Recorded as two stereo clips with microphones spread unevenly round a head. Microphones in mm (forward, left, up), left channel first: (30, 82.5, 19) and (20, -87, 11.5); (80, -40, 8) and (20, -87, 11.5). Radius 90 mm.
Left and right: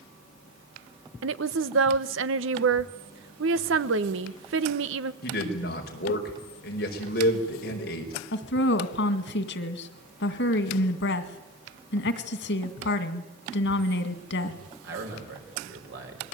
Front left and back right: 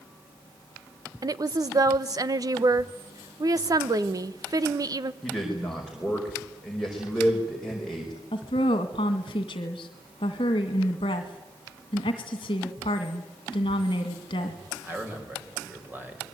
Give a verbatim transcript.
And it was as though this energy were reassembling me, fitting me even... You did not work, and yet you lived and ate. A throw upon the features, a hurry in the breath, an ecstasy of parting, denominated death. I remember.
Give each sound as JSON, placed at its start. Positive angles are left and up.
{"t": 1.2, "sound": "a woman speaking", "azimuth_deg": -100, "distance_m": 1.3}
{"t": 5.2, "sound": "a man speaking", "azimuth_deg": 125, "distance_m": 5.0}
{"t": 8.3, "sound": "a woman speaking", "azimuth_deg": 70, "distance_m": 2.5}
{"t": 14.8, "sound": "a man speaking", "azimuth_deg": -75, "distance_m": 6.0}